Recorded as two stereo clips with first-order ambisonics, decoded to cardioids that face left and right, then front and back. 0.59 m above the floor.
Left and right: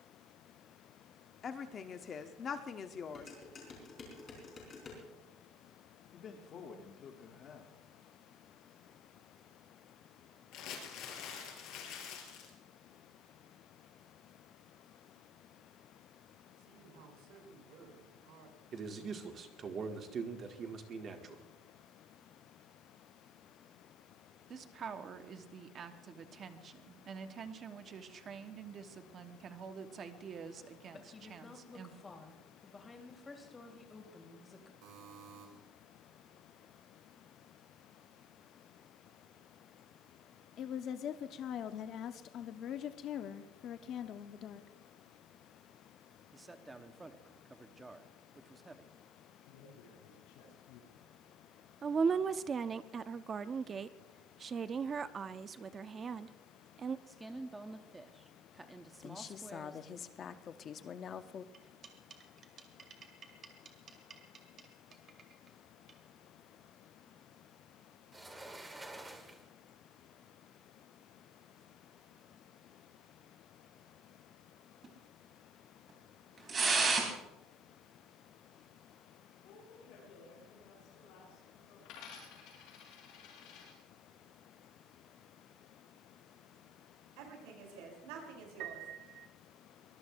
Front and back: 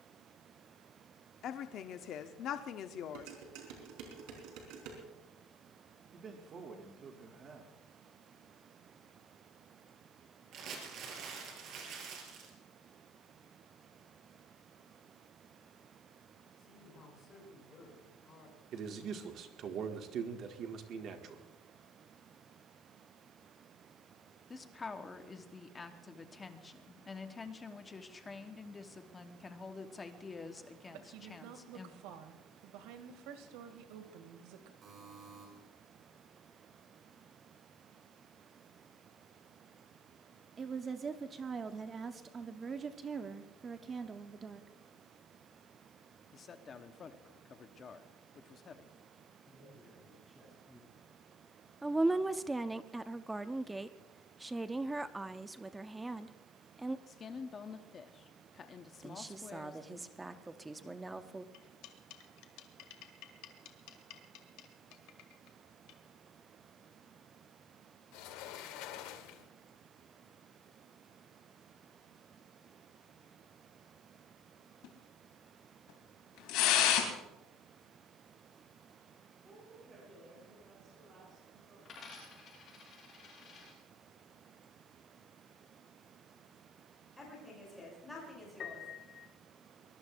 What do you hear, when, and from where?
1.4 s a woman speaking: 35° left, 0.9 m
3.1 s dishes clattering: 155° left, 4.5 m
6.1 s a man speaking: 130° left, 1.7 m
10.5 s crumpling: 130° left, 4 m
16.6 s a man speaking: 65° right, 6 m
18.7 s a man speaking: 140° right, 1.7 m
24.5 s a woman speaking: 60° right, 1.1 m
30.9 s a woman speaking: 165° left, 2.5 m
34.8 s a buzzer: 120° right, 6.5 m
40.6 s a woman speaking: 120° left, 0.7 m
46.3 s a man speaking: 20° right, 1.0 m
49.5 s a man speaking: 95° left, 10 m
51.8 s a woman speaking: 110° right, 0.6 m
57.1 s a woman speaking: 15° right, 0.7 m
59.0 s a woman speaking: 105° left, 0.7 m
61.5 s cutlery clinking: 25° right, 1.7 m
68.1 s a sliding door: 10° right, 1.3 m
74.8 s a splash: 25° right, 3.5 m
79.4 s a woman speaking: 115° left, 7 m
81.8 s a dropped coin: 60° left, 6.5 m
87.2 s a woman speaking: 85° right, 7.5 m
88.6 s a piano: 55° right, 0.7 m